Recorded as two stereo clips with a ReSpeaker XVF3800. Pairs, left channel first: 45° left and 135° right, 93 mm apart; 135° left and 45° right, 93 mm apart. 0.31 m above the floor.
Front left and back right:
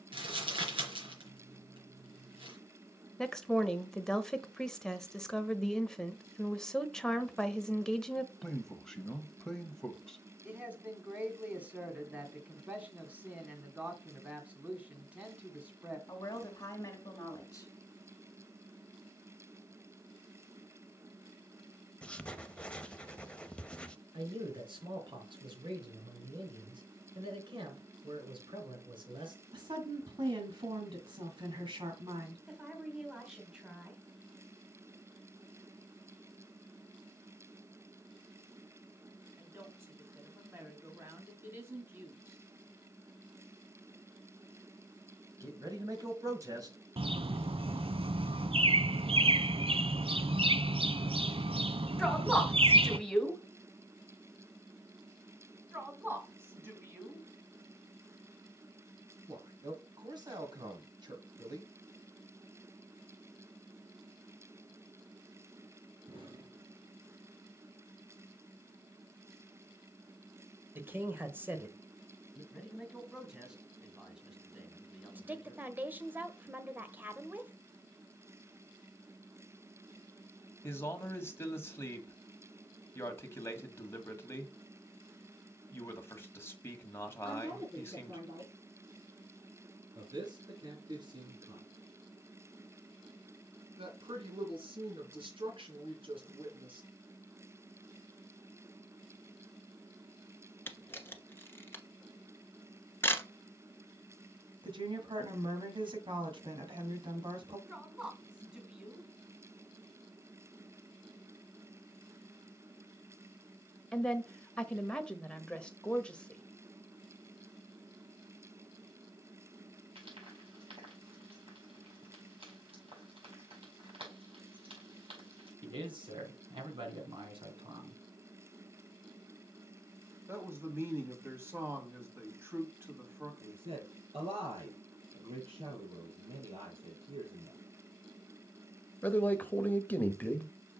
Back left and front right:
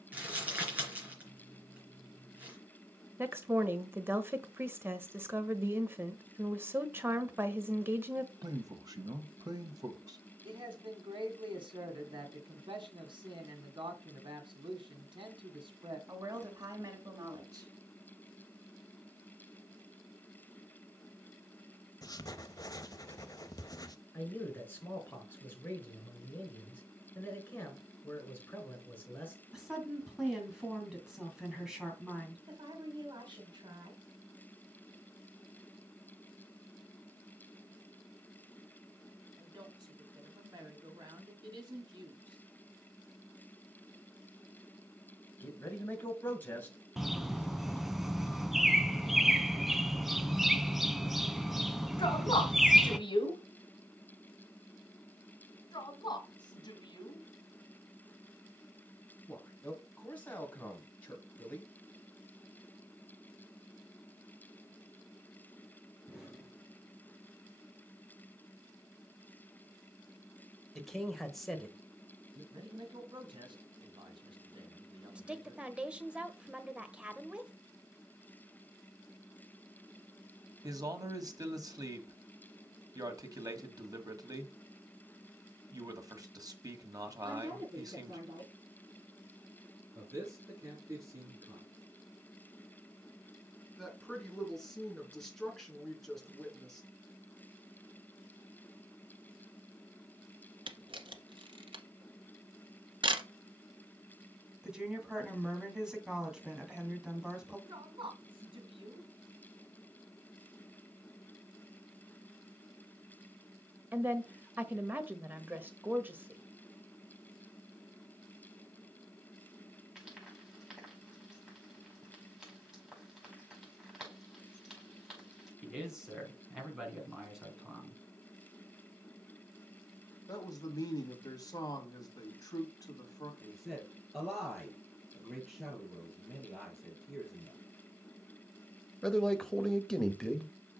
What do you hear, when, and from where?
0.1 s crumpling: 120° right, 4 m
3.2 s a woman speaking: 30° right, 0.9 m
8.4 s a man speaking: 35° right, 1.6 m
10.4 s a man speaking: 65° right, 2 m
16.1 s a woman speaking: 5° left, 1.8 m
22.0 s writing: 120° left, 0.7 m
24.1 s a man speaking: 155° right, 3 m
29.5 s a woman speaking: 130° right, 2 m
32.5 s a woman speaking: 55° right, 2.5 m
39.4 s a woman speaking: 80° right, 2.5 m
45.4 s a man speaking: 160° right, 2.5 m
47.0 s a bird: 135° right, 0.6 m
52.0 s a woman speaking: 125° left, 1.7 m
55.7 s a woman speaking: 165° left, 2.5 m
59.3 s a man speaking: 155° right, 2 m
66.1 s an explosion: 130° right, 4 m
70.8 s a man speaking: 140° right, 1.3 m
72.3 s a man speaking: 55° right, 2.5 m
75.2 s a woman speaking: 105° right, 1.0 m
80.6 s a man speaking: 10° right, 1.5 m
87.2 s a woman speaking: 90° right, 4.5 m
90.0 s a man speaking: 100° right, 4 m
93.8 s a woman speaking: 140° right, 3 m
100.7 s a camera shutter: 20° right, 1.2 m
104.6 s a woman speaking: 125° right, 2.5 m
107.7 s a woman speaking: 55° right, 2.5 m
113.9 s a woman speaking: 20° right, 1.2 m
120.0 s frying: 130° right, 5.5 m
125.6 s a man speaking: 130° right, 3.5 m
130.3 s a man speaking: 170° left, 2.5 m
133.4 s a man speaking: 140° right, 5 m
139.0 s a man speaking: 65° left, 0.9 m